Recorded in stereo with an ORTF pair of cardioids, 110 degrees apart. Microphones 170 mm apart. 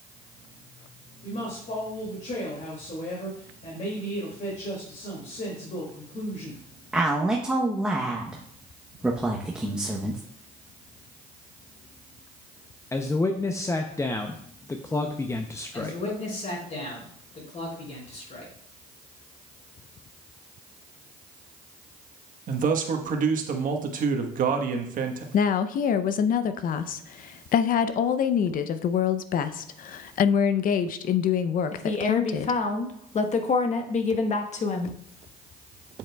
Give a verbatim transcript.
We must follow the trail, howsoever, and maybe it'll fetch us to some sensible conclusion. A little lad, replied the king's servant. As the witness sat down, the clock began to strike. As the witness sat down, the clock began to strike. And thus were produced a multitude of gaudy and fantastic. Now here was another class that had all they needed of the world's best, and were engaged in doing work if that the heir be found, let the coronet be given back to him.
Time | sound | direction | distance
1.2 | a woman speaking | 45° left | 2.5 m
6.9 | a man speaking | 5° right | 0.9 m
12.9 | a man speaking | 20° left | 0.6 m
15.7 | a man speaking | 40° left | 4.5 m
22.5 | a man speaking | 50° right | 1.2 m
25.3 | a woman speaking | 55° left | 0.6 m
31.7 | a woman speaking | 45° left | 1.1 m